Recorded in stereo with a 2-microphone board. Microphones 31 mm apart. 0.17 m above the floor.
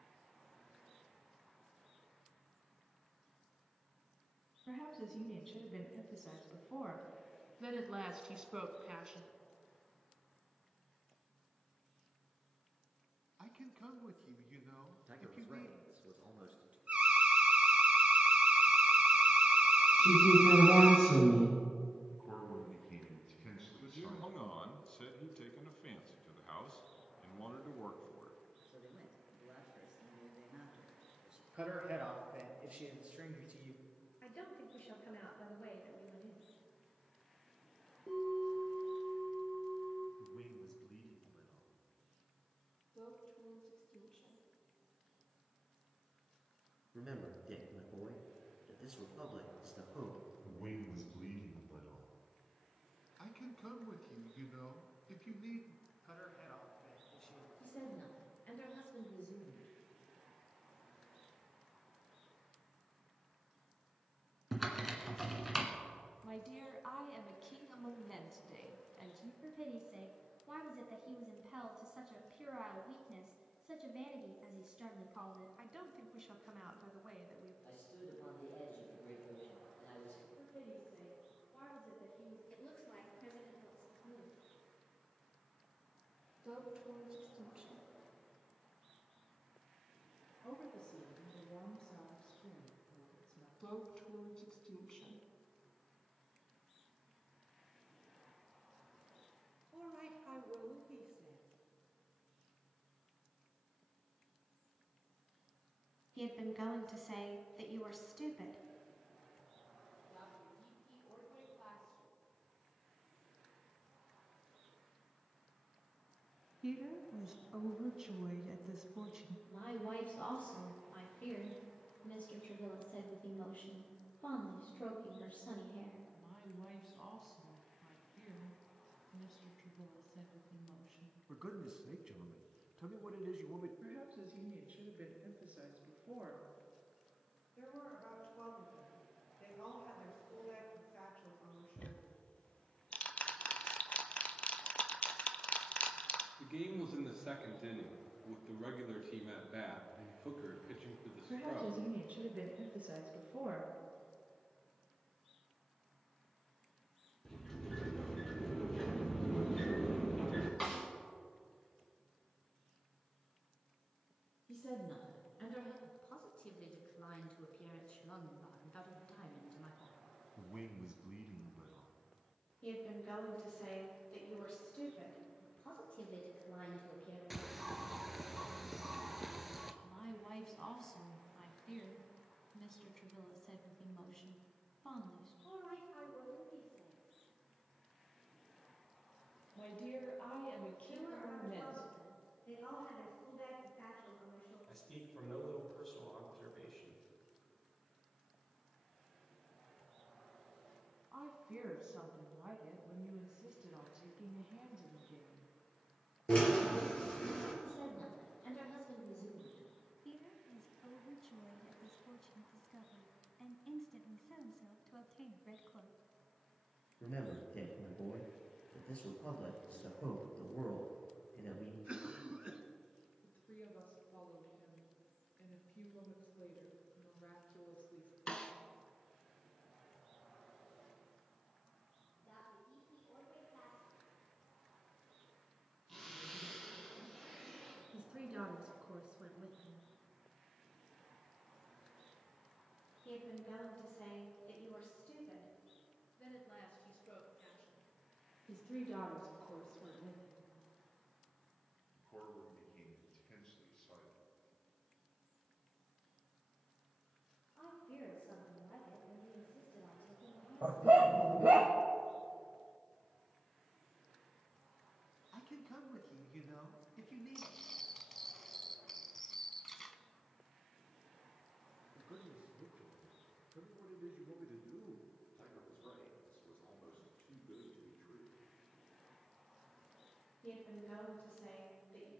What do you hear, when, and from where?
4.7 s a woman speaking: 10° left (ahead or behind), 1.4 m
7.6 s a woman speaking: 25° right (ahead or behind), 1.3 m
13.4 s a man speaking: 25° right (ahead or behind), 1.1 m
15.1 s a man speaking: 55° right (ahead or behind), 2 m
16.9 s an alarm: 50° right (ahead or behind), 3 m
20.0 s a woman speaking: 65° left (ahead or behind), 4.5 m
22.1 s a man speaking: 15° left (ahead or behind), 1.7 m
23.8 s a man speaking: 25° left (ahead or behind), 1.0 m
28.7 s a man speaking: 30° right (ahead or behind), 3 m
31.5 s a man speaking: 45° right (ahead or behind), 2.5 m
34.2 s a woman speaking: 70° left (ahead or behind), 2.5 m
38.1 s a bell: 20° left (ahead or behind), 3.5 m
40.2 s a man speaking: 15° left (ahead or behind), 2.5 m
42.9 s a woman speaking: 25° left (ahead or behind), 5 m
46.9 s a man speaking: 15° right (ahead or behind), 2.5 m
50.4 s a man speaking: centre (ahead or behind), 4.5 m
53.2 s a man speaking: 10° left (ahead or behind), 1.5 m
56.0 s a man speaking: 20° left (ahead or behind), 1.8 m
57.6 s a woman speaking: 65° left (ahead or behind), 3 m
64.5 s typing on a keyboard: centre (ahead or behind), 1.9 m
66.2 s a woman speaking: 5° left (ahead or behind), 1.2 m
69.4 s a woman speaking: 20° right (ahead or behind), 1.1 m
75.6 s a woman speaking: 15° right (ahead or behind), 1.3 m
77.6 s a man speaking: 75° left (ahead or behind), 5.5 m
80.4 s a woman speaking: 40° left (ahead or behind), 6 m
82.5 s a woman speaking: 35° left (ahead or behind), 4 m
86.4 s a woman speaking: 30° right (ahead or behind), 3 m
90.4 s a woman speaking: 35° left (ahead or behind), 2.5 m
93.6 s a woman speaking: 25° left (ahead or behind), 1.8 m
99.7 s a woman speaking: 25° right (ahead or behind), 2.5 m
106.2 s a woman speaking: centre (ahead or behind), 1.5 m
110.0 s a woman speaking: 35° left (ahead or behind), 6 m
116.6 s a woman speaking: 20° right (ahead or behind), 1.0 m
119.5 s a woman speaking: 60° left (ahead or behind), 4.5 m
126.1 s a woman speaking: 5° left (ahead or behind), 1.6 m
131.3 s a man speaking: 20° right (ahead or behind), 1.1 m
133.8 s a woman speaking: 55° right (ahead or behind), 2.5 m
137.6 s a woman speaking: 50° left (ahead or behind), 4.5 m
141.8 s ticking: 55° left (ahead or behind), 0.7 m
146.4 s a man speaking: 20° right (ahead or behind), 2.5 m
151.3 s a woman speaking: 55° right (ahead or behind), 2 m
157.2 s a sliding door: 20° left (ahead or behind), 2 m
160.6 s a snare drum: 15° left (ahead or behind), 4 m
164.5 s a woman speaking: 30° left (ahead or behind), 1.9 m
165.8 s a woman speaking: 40° left (ahead or behind), 1.8 m
170.4 s a man speaking: 25° right (ahead or behind), 1.1 m
172.6 s a woman speaking: 45° left (ahead or behind), 6 m
175.4 s a woman speaking: 45° left (ahead or behind), 3.5 m
177.3 s a bird: 5° right (ahead or behind), 0.8 m
179.8 s a woman speaking: 20° left (ahead or behind), 1.5 m
185.4 s a woman speaking: 40° left (ahead or behind), 6.5 m
189.6 s a woman speaking: 50° left (ahead or behind), 3 m
190.9 s a woman speaking: 70° left (ahead or behind), 4 m
194.7 s a man speaking: 10° left (ahead or behind), 6 m
201.1 s a woman speaking: 25° right (ahead or behind), 1.7 m
206.3 s a drill: 45° left (ahead or behind), 4 m
207.6 s a woman speaking: 55° left (ahead or behind), 5 m
210.1 s a woman speaking: 15° left (ahead or behind), 1.1 m
217.0 s a man speaking: 50° left (ahead or behind), 3 m
221.9 s a cough: 35° right (ahead or behind), 1.4 m
223.2 s a woman speaking: 65° left (ahead or behind), 3 m
228.3 s a snare drum: 40° left (ahead or behind), 1.0 m
232.2 s a woman speaking: 70° left (ahead or behind), 5 m
235.9 s a zipper: 15° left (ahead or behind), 5 m
237.9 s a woman speaking: 35° right (ahead or behind), 2 m
243.1 s a woman speaking: 60° left (ahead or behind), 5 m
246.2 s a woman speaking: 55° left (ahead or behind), 3.5 m
248.5 s a woman speaking: 40° left (ahead or behind), 4.5 m
251.9 s a man speaking: 35° left (ahead or behind), 3.5 m
257.6 s a woman speaking: 60° left (ahead or behind), 3.5 m
260.6 s a dog barking: 85° right, 3 m
265.3 s a man speaking: 5° left (ahead or behind), 1.4 m
267.4 s cutlery clinking: 15° left (ahead or behind), 0.7 m
271.9 s a man speaking: 60° right (ahead or behind), 2.5 m
275.4 s a man speaking: 60° left (ahead or behind), 5 m
280.4 s a woman speaking: 70° left (ahead or behind), 6 m